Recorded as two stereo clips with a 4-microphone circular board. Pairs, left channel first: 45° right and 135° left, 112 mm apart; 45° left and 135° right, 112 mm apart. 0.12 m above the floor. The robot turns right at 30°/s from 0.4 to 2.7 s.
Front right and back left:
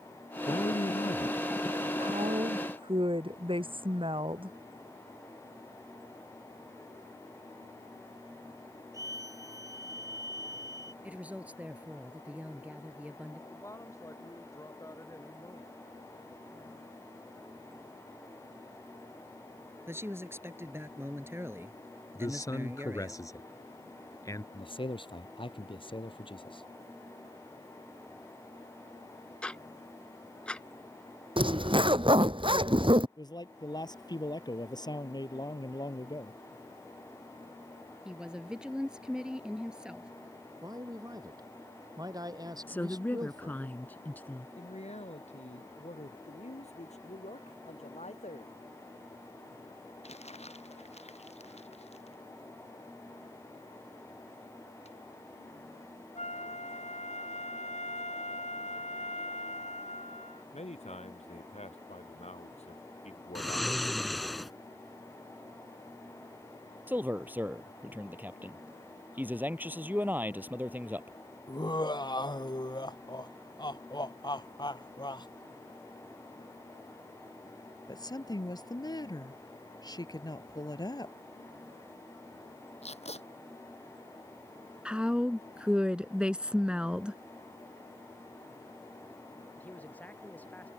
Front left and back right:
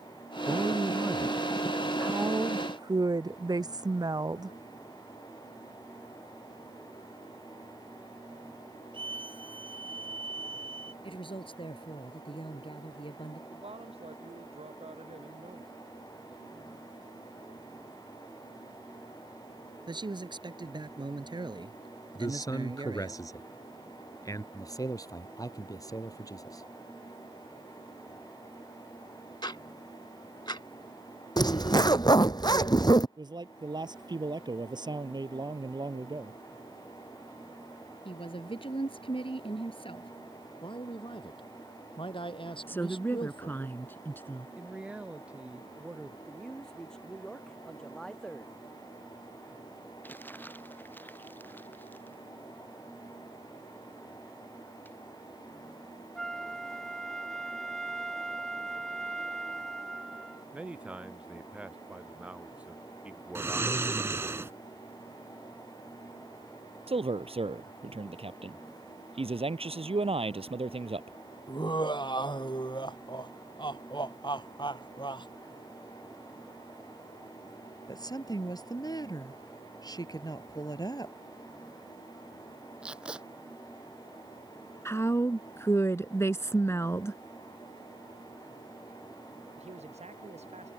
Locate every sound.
0.5 s a man speaking: 85° right; by 1.5 s 55° right
2.0 s a woman speaking: 150° left; by 4.6 s 170° left
8.9 s a violin: 170° right
11.0 s a woman speaking: 60° left
13.5 s a woman speaking: 110° right
19.9 s a man speaking: 165° right
22.1 s a man speaking: straight ahead
24.5 s a man speaking: 10° right
29.4 s ticking: 30° left
31.4 s a zipper: 95° left
33.2 s a man speaking: 90° right
38.0 s a woman speaking: 55° left
40.6 s a man speaking: 80° left
42.7 s a woman speaking: 5° left
44.6 s a man speaking: 55° right
46.3 s a man speaking: 40° right
50.0 s crumpling: 30° right
56.1 s a flute: 40° right
60.5 s a man speaking: 55° right
63.4 s snoring: 135° right
66.9 s a man speaking: 155° right
71.5 s laughter: straight ahead
77.9 s a woman speaking: straight ahead
82.8 s tape being pulled: 55° right
84.8 s a woman speaking: 65° left
89.6 s a man speaking: 120° right